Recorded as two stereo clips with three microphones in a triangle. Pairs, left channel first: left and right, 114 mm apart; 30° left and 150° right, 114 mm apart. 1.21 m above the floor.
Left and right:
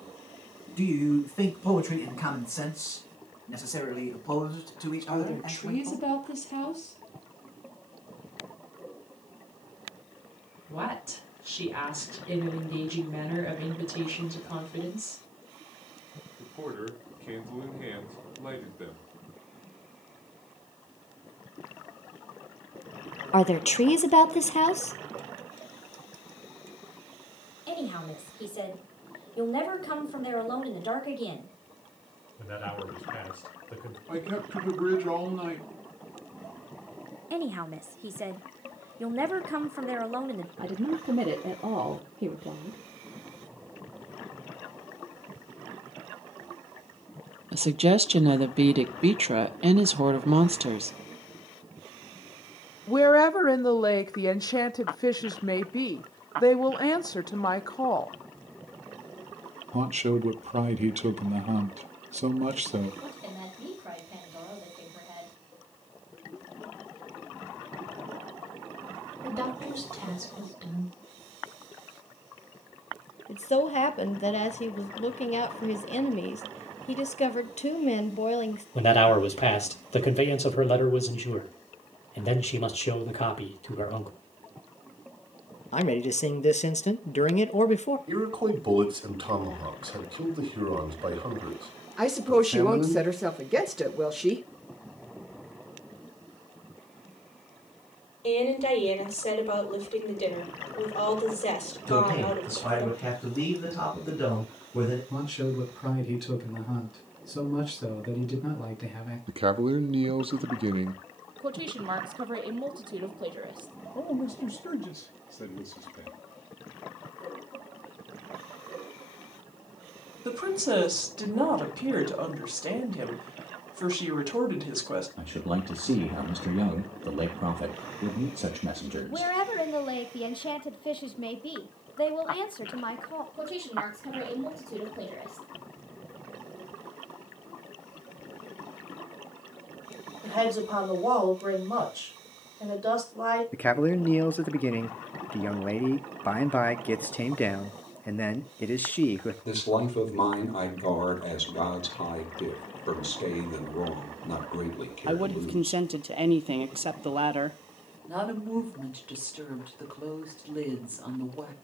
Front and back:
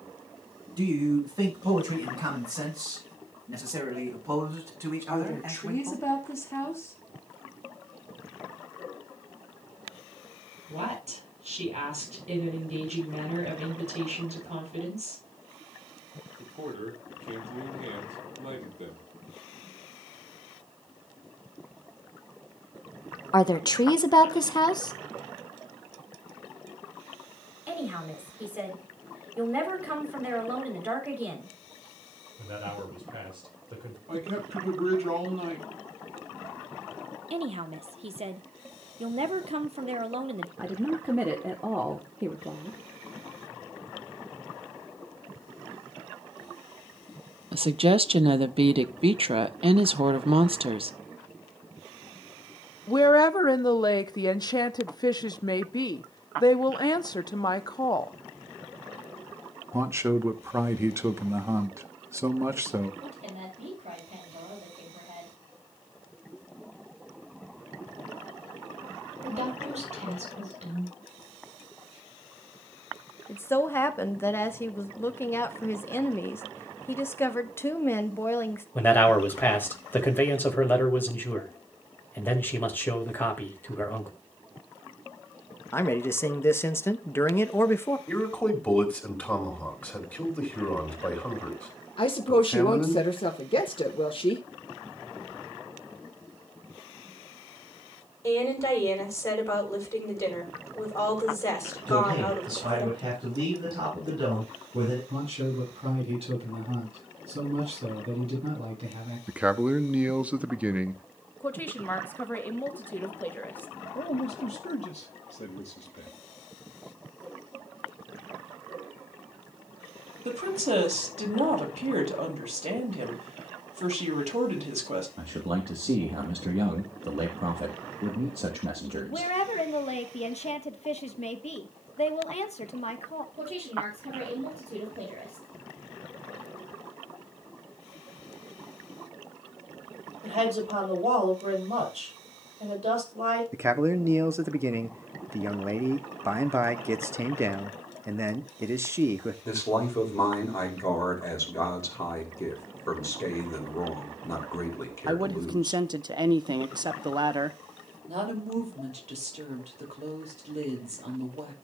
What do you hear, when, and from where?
0.8 s a man speaking: 160° left, 6.5 m; by 6.1 s 135° left, 3.5 m
5.1 s a woman speaking: 95° left, 2 m
10.7 s a woman speaking: 160° right, 8 m
16.4 s a man speaking: 165° right, 3.5 m
23.3 s a woman speaking: 80° left, 0.8 m
27.7 s a woman speaking: 135° left, 3.5 m
32.4 s a man speaking: 165° left, 5.5 m
34.1 s a man speaking: 165° right, 6 m
37.3 s a woman speaking: 155° right, 0.9 m
40.6 s a woman speaking: 75° right, 1.1 m
47.5 s a woman speaking: 115° right, 0.6 m
52.9 s a woman speaking: 60° left, 0.5 m
59.7 s a man speaking: 85° right, 1.0 m
63.0 s a woman speaking: 165° right, 6.5 m
69.2 s a woman speaking: 155° right, 6 m
73.3 s a woman speaking: 100° left, 0.9 m
78.8 s a man speaking: 100° left, 1.8 m
85.7 s a man speaking: 100° left, 0.8 m
88.1 s a man speaking: 45° right, 2.5 m
92.0 s a woman speaking: 5° right, 1.2 m
98.2 s a woman speaking: 95° left, 4 m
101.9 s a man speaking: 160° left, 9 m
105.1 s a man speaking: straight behind, 8.5 m
109.3 s a man speaking: 75° right, 0.7 m
111.4 s a woman speaking: 45° right, 1.3 m
114.0 s a man speaking: 45° left, 1.5 m
120.2 s a woman speaking: 140° right, 3 m
125.2 s a man speaking: 115° right, 1.3 m
129.1 s a woman speaking: 45° left, 1.2 m
133.3 s a woman speaking: 155° right, 8 m
140.2 s a woman speaking: 150° right, 4.5 m
143.5 s a man speaking: 155° left, 0.7 m
149.4 s a man speaking: 95° left, 3 m
155.1 s a man speaking: 105° right, 0.6 m
158.1 s a woman speaking: 165° right, 2.5 m